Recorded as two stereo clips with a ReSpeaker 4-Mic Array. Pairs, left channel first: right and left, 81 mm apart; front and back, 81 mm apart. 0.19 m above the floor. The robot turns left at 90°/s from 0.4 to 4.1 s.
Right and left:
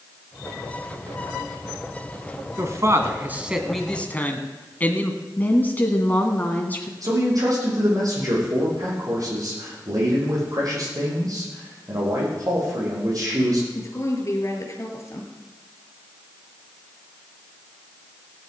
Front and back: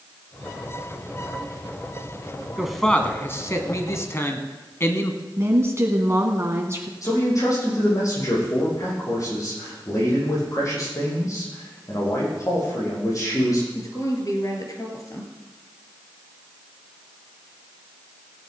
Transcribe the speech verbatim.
Your father has set me this time an imp- Men stood in long lines for So he entrusted to the messenger four pack horses laden with precious things, and a white palfrey on which she was. It's going to be rather troublesome.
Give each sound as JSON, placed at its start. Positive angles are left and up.
{"t": 2.6, "sound": "a man speaking", "azimuth_deg": 105, "distance_m": 1.5}
{"t": 5.4, "sound": "a woman speaking", "azimuth_deg": -145, "distance_m": 1.7}
{"t": 7.0, "sound": "a man speaking", "azimuth_deg": 50, "distance_m": 7.5}
{"t": 13.8, "sound": "a woman speaking", "azimuth_deg": -40, "distance_m": 3.0}